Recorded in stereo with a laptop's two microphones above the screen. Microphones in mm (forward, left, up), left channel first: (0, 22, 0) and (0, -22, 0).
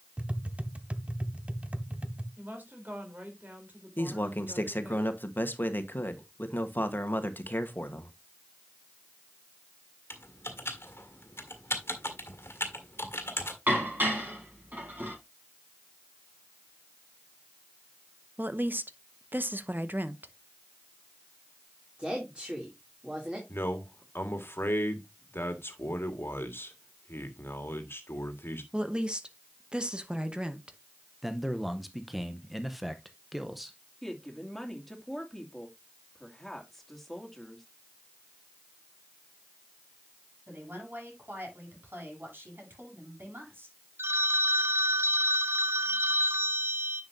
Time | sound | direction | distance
0.2 | tapping | 30° right (ahead or behind) | 0.7 m
2.4 | a woman speaking | 40° right (ahead or behind) | 3.5 m
4.0 | a man speaking | 50° left (ahead or behind) | 1.3 m
10.1 | typing on a keyboard | 65° left (ahead or behind) | 1.8 m
13.7 | dishes clattering | 45° right (ahead or behind) | 5.5 m
18.4 | a woman speaking | 50° right (ahead or behind) | 0.7 m
22.0 | a woman speaking | 20° right (ahead or behind) | 3 m
23.5 | a man speaking | 65° left (ahead or behind) | 1.8 m
28.7 | a woman speaking | 20° right (ahead or behind) | 0.8 m
31.2 | a man speaking | centre (ahead or behind) | 0.7 m
34.0 | a woman speaking | 5° left (ahead or behind) | 2.5 m
40.5 | a woman speaking | 60° right (ahead or behind) | 7 m
44.0 | a phone ringing | 75° right (ahead or behind) | 0.8 m